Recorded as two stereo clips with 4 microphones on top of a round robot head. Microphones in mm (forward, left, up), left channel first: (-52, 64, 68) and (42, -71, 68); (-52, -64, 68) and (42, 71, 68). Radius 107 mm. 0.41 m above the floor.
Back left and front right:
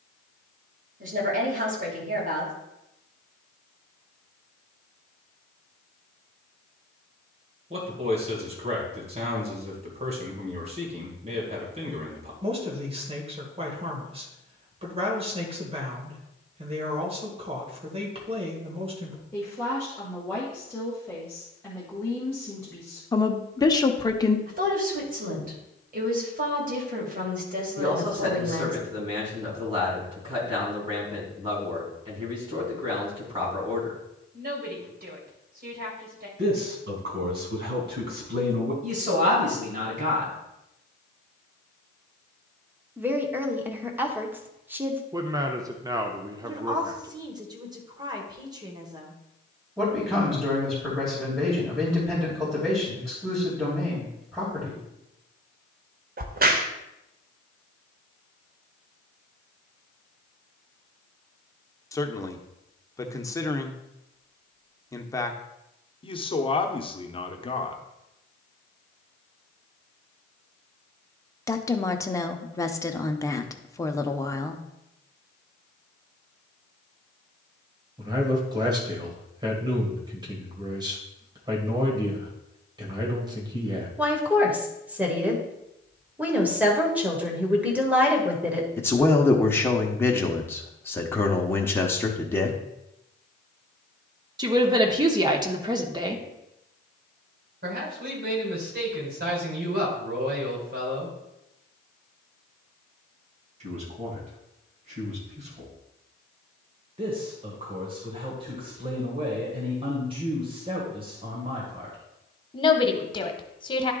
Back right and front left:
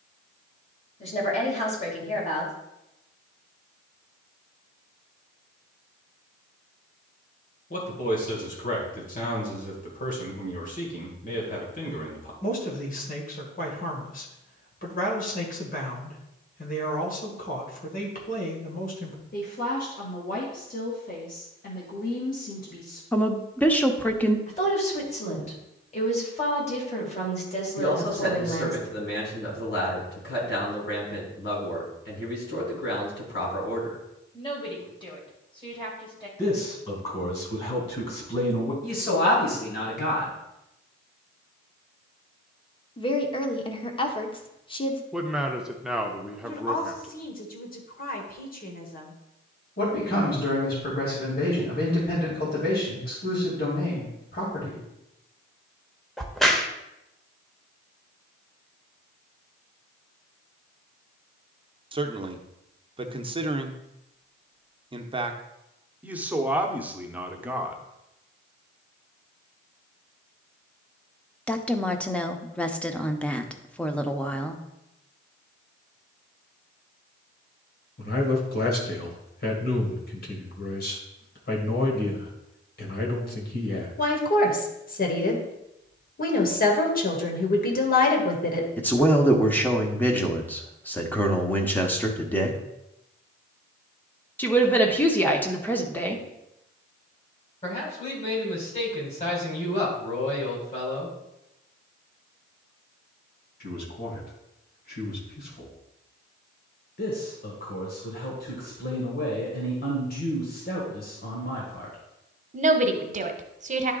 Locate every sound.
1.0 s a woman speaking: 85° right, 2.5 m
7.7 s a man speaking: 100° right, 2 m
12.4 s a man speaking: 100° right, 2 m
19.3 s a woman speaking: 150° right, 1.9 m
23.1 s a woman speaking: 165° left, 0.8 m
24.5 s a woman speaking: 80° right, 2.5 m
27.8 s a man speaking: 115° right, 3.5 m
34.3 s a woman speaking: 70° right, 3 m
36.4 s a man speaking: 70° right, 3.5 m
38.8 s a man speaking: 95° right, 3 m
43.0 s a woman speaking: 120° right, 1.1 m
45.1 s a man speaking: 25° right, 0.8 m
46.4 s a woman speaking: 115° right, 1.6 m
49.8 s a man speaking: 130° right, 2.5 m
56.2 s a crack: 35° right, 0.9 m
61.9 s a man speaking: 70° left, 0.8 m
66.0 s a man speaking: 130° left, 1.0 m
71.5 s a woman speaking: 165° left, 0.8 m
78.0 s a man speaking: 115° right, 2 m
84.0 s a woman speaking: 135° right, 1.7 m
88.8 s a man speaking: 175° left, 1.0 m
94.4 s a woman speaking: 60° right, 1.0 m
97.6 s a man speaking: 80° right, 4 m
103.6 s a man speaking: 100° right, 3 m
107.0 s a man speaking: 110° right, 1.7 m
112.5 s a woman speaking: 75° left, 1.1 m